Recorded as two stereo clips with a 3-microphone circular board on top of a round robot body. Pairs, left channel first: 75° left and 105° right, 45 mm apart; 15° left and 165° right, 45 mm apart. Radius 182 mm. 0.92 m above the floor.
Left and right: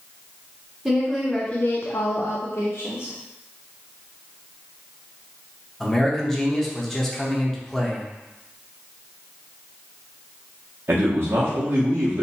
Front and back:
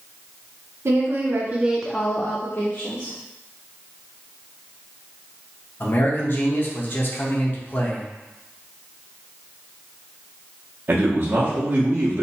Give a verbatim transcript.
Clinically repudiate all obligations. American genius was just coming into play. And it was not only we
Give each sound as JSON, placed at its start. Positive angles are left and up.
{"t": 0.8, "sound": "a woman speaking", "azimuth_deg": 175, "distance_m": 0.9}
{"t": 5.8, "sound": "a man speaking", "azimuth_deg": -5, "distance_m": 1.1}
{"t": 10.9, "sound": "a man speaking", "azimuth_deg": -130, "distance_m": 1.0}